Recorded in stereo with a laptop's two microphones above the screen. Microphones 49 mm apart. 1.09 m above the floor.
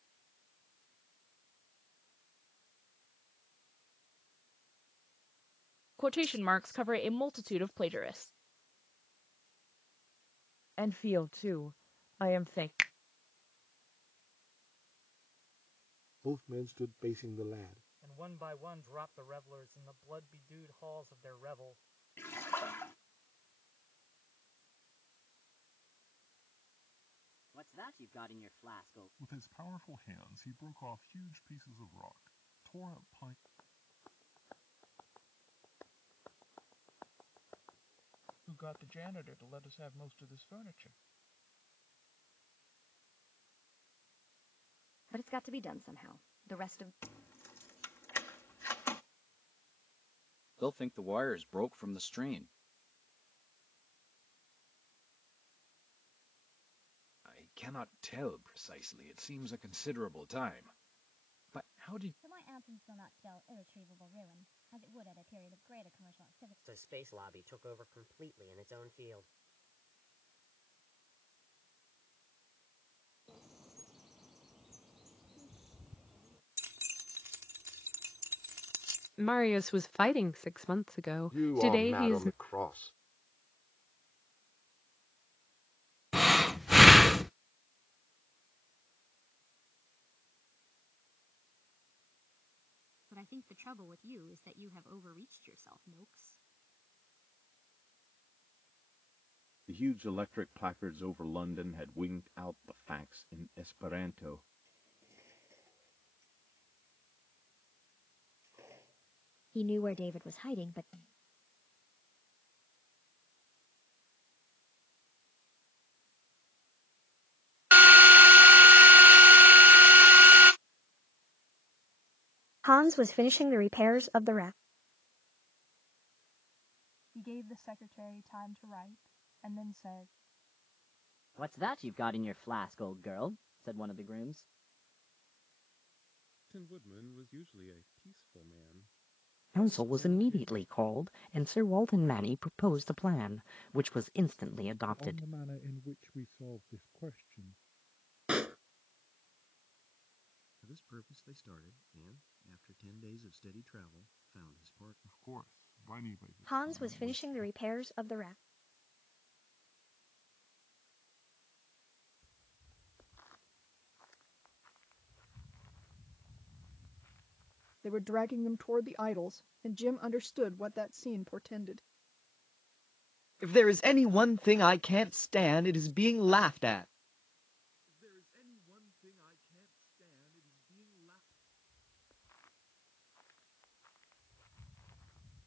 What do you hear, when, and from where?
6.0 s a woman speaking: 10° right (ahead or behind)
10.8 s a woman speaking: 55° left (ahead or behind)
12.8 s a finger snap: 15° right (ahead or behind)
16.2 s a man speaking: 70° right (ahead or behind)
18.0 s a man speaking: 55° right (ahead or behind)
22.2 s a splash: 65° left (ahead or behind)
27.5 s a man speaking: 75° left (ahead or behind)
29.2 s a man speaking: 80° left
33.5 s tapping: 50° left (ahead or behind)
38.5 s a woman speaking: 35° left (ahead or behind)
45.1 s a woman speaking: 40° left (ahead or behind)
47.0 s keys jangling: 65° left (ahead or behind)
50.6 s a man speaking: 10° left (ahead or behind)
57.2 s a man speaking: 10° right (ahead or behind)
62.2 s a woman speaking: 40° right (ahead or behind)
66.7 s a man speaking: 70° right (ahead or behind)
73.3 s a bird: 5° right (ahead or behind)
76.6 s keys jangling: 65° right (ahead or behind)
79.2 s a woman speaking: 10° left (ahead or behind)
81.3 s a man speaking: 35° left (ahead or behind)
86.1 s breathing: 5° right (ahead or behind)
93.1 s a woman speaking: 60° right (ahead or behind)
99.7 s a man speaking: 40° right (ahead or behind)
104.7 s cutlery clinking: 85° right
109.5 s a woman speaking: 30° left (ahead or behind)
110.9 s a snare drum: 20° left (ahead or behind)
117.7 s a drill: 45° right (ahead or behind)
122.6 s a woman speaking: 65° right (ahead or behind)
127.2 s a woman speaking: 10° left (ahead or behind)
131.4 s a man speaking: 20° left (ahead or behind)
136.5 s a man speaking: 5° right (ahead or behind)
139.6 s a man speaking: 30° left (ahead or behind)
144.9 s a man speaking: 45° left (ahead or behind)
148.3 s a pop: 25° right (ahead or behind)
150.6 s a man speaking: 10° left (ahead or behind)
155.0 s a man speaking: 70° left (ahead or behind)
156.5 s a woman speaking: 15° left (ahead or behind)
162.2 s footsteps: 25° left (ahead or behind); by 167.7 s 60° left (ahead or behind)
167.8 s a woman speaking: 5° right (ahead or behind)
173.4 s a man speaking: 25° left (ahead or behind)
177.9 s a man speaking: 45° right (ahead or behind)
181.3 s footsteps: 65° left (ahead or behind); by 185.5 s 70° left (ahead or behind)